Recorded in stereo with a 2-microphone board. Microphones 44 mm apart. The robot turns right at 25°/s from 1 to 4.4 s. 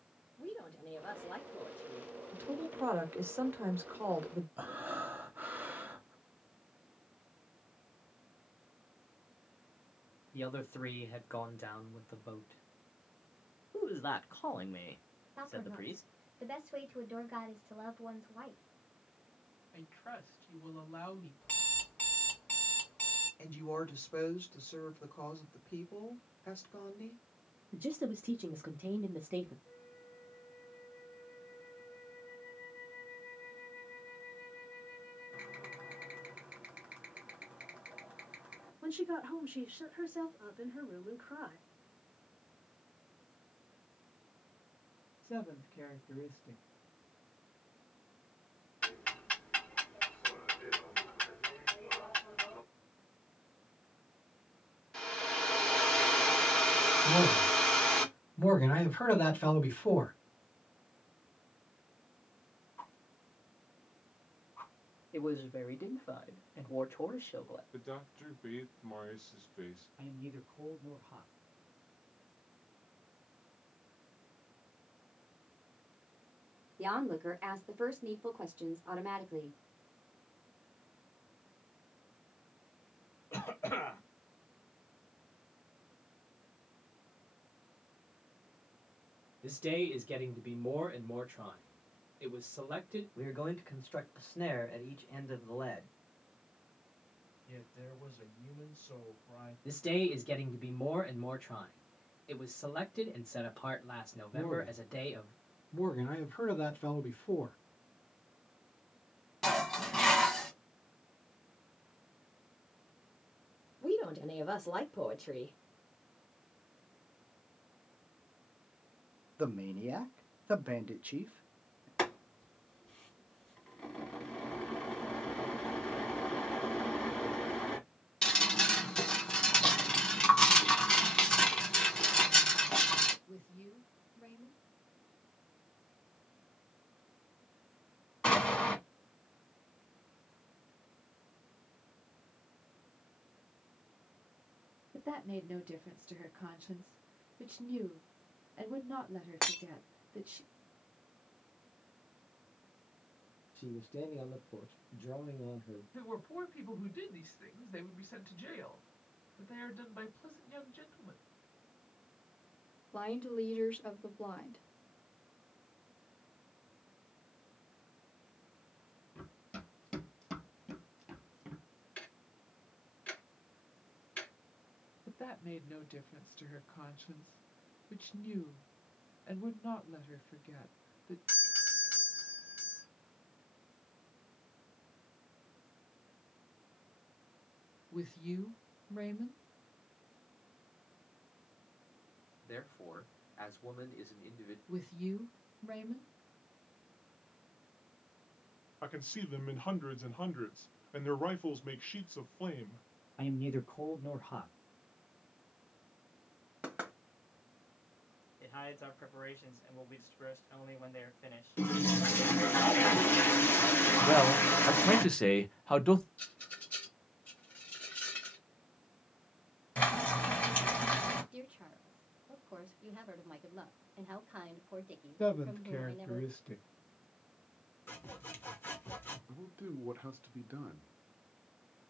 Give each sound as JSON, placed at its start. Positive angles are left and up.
{"t": 0.4, "sound": "a woman speaking", "side_deg": 35, "distance_m": 1.5}
{"t": 2.3, "sound": "a woman speaking", "azimuth_deg": -120, "distance_m": 0.9}
{"t": 4.6, "sound": "breathing", "side_deg": -45, "distance_m": 0.7}
{"t": 10.3, "sound": "a man speaking", "side_deg": 70, "distance_m": 0.9}
{"t": 13.7, "sound": "a man speaking", "side_deg": 70, "distance_m": 0.6}
{"t": 15.4, "sound": "a woman speaking", "side_deg": -40, "distance_m": 1.1}
{"t": 19.7, "sound": "a woman speaking", "side_deg": 50, "distance_m": 1.7}
{"t": 21.4, "sound": "an alarm clock", "side_deg": 45, "distance_m": 1.1}
{"t": 23.4, "sound": "a woman speaking", "side_deg": 50, "distance_m": 1.5}
{"t": 27.7, "sound": "a woman speaking", "side_deg": -45, "distance_m": 0.5}
{"t": 29.6, "sound": "a flute", "side_deg": 50, "distance_m": 1.0}
{"t": 35.3, "sound": "typing on a keyboard", "side_deg": -30, "distance_m": 1.2}
{"t": 38.8, "sound": "a woman speaking", "side_deg": -50, "distance_m": 0.8}
{"t": 45.2, "sound": "a man speaking", "side_deg": 50, "distance_m": 1.1}
{"t": 48.8, "sound": "ticking", "side_deg": 30, "distance_m": 1.8}
{"t": 54.9, "sound": "a hair dryer", "side_deg": 15, "distance_m": 1.4}
{"t": 57.0, "sound": "a man speaking", "side_deg": 50, "distance_m": 1.7}
{"t": 62.8, "sound": "a whoosh", "side_deg": 55, "distance_m": 0.6}
{"t": 65.1, "sound": "a man speaking", "side_deg": 75, "distance_m": 0.9}
{"t": 67.7, "sound": "a man speaking", "side_deg": 10, "distance_m": 0.7}
{"t": 70.0, "sound": "a man speaking", "side_deg": -45, "distance_m": 1.0}
{"t": 76.8, "sound": "a woman speaking", "side_deg": -50, "distance_m": 0.7}
{"t": 83.3, "sound": "a cough", "side_deg": 85, "distance_m": 1.3}
{"t": 89.4, "sound": "a man speaking", "side_deg": -45, "distance_m": 0.9}
{"t": 93.2, "sound": "a man speaking", "side_deg": 45, "distance_m": 1.6}
{"t": 97.5, "sound": "a man speaking", "side_deg": 40, "distance_m": 1.7}
{"t": 99.7, "sound": "a man speaking", "side_deg": 15, "distance_m": 1.0}
{"t": 104.3, "sound": "a man speaking", "side_deg": 60, "distance_m": 0.7}
{"t": 109.4, "sound": "dishes clattering", "side_deg": 10, "distance_m": 0.9}
{"t": 113.8, "sound": "a woman speaking", "side_deg": 5, "distance_m": 0.6}
{"t": 119.4, "sound": "a man speaking", "side_deg": -35, "distance_m": 0.5}
{"t": 122.0, "sound": "boiling", "side_deg": 15, "distance_m": 1.8}
{"t": 128.2, "sound": "dripping", "side_deg": 20, "distance_m": 0.7}
{"t": 133.3, "sound": "a woman speaking", "side_deg": 45, "distance_m": 1.6}
{"t": 138.2, "sound": "an explosion", "side_deg": 25, "distance_m": 1.9}
{"t": 144.9, "sound": "a woman speaking", "side_deg": -40, "distance_m": 0.7}
{"t": 149.4, "sound": "breaking glass", "side_deg": 20, "distance_m": 0.9}
{"t": 153.6, "sound": "a man speaking", "side_deg": 45, "distance_m": 0.5}
{"t": 155.9, "sound": "a woman speaking", "side_deg": 45, "distance_m": 1.8}
{"t": 162.9, "sound": "a woman speaking", "side_deg": 30, "distance_m": 0.6}
{"t": 169.2, "sound": "running footsteps", "side_deg": 30, "distance_m": 1.8}
{"t": 172.0, "sound": "ticking", "side_deg": 35, "distance_m": 0.9}
{"t": 175.1, "sound": "a woman speaking", "side_deg": 40, "distance_m": 0.6}
{"t": 181.3, "sound": "a doorbell", "side_deg": -60, "distance_m": 1.0}
{"t": 187.9, "sound": "a woman speaking", "side_deg": 15, "distance_m": 0.8}
{"t": 192.4, "sound": "a man speaking", "side_deg": 80, "distance_m": 1.0}
{"t": 194.7, "sound": "a woman speaking", "side_deg": 0, "distance_m": 0.7}
{"t": 198.8, "sound": "a man speaking", "side_deg": 35, "distance_m": 0.6}
{"t": 203.2, "sound": "a man speaking", "side_deg": 40, "distance_m": 0.8}
{"t": 206.6, "sound": "knocking", "side_deg": -40, "distance_m": 1.2}
{"t": 208.4, "sound": "a man speaking", "side_deg": 85, "distance_m": 1.1}
{"t": 211.6, "sound": "a toilet flushing", "side_deg": 60, "distance_m": 0.6}
{"t": 214.1, "sound": "a man speaking", "side_deg": 20, "distance_m": 0.5}
{"t": 216.2, "sound": "a rattle", "side_deg": 40, "distance_m": 1.3}
{"t": 219.8, "sound": "frying", "side_deg": 40, "distance_m": 2.0}
{"t": 221.3, "sound": "a woman speaking", "side_deg": -30, "distance_m": 0.8}
{"t": 225.2, "sound": "a man speaking", "side_deg": 25, "distance_m": 0.7}
{"t": 227.9, "sound": "sawing", "side_deg": 60, "distance_m": 0.9}
{"t": 229.3, "sound": "a man speaking", "side_deg": -55, "distance_m": 0.7}